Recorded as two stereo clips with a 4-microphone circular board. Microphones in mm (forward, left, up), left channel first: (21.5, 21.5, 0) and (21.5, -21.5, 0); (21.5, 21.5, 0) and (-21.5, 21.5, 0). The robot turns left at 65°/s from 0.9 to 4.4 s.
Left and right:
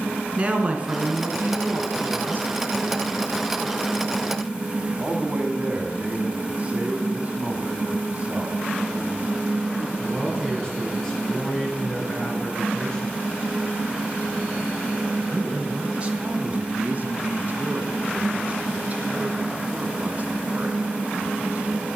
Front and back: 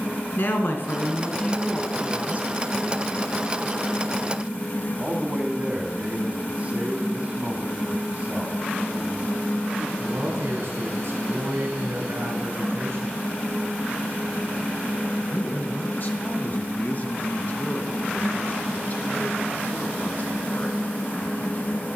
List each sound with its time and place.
0.4 s a woman speaking: 30° right, 2.5 m; by 2.5 s 135° right, 2.5 m
5.0 s a man speaking: 140° right, 2.5 m
10.0 s a man speaking: 160° left, 3.5 m
15.3 s a man speaking: 30° right, 2 m
16.7 s a man speaking: 45° right, 2.0 m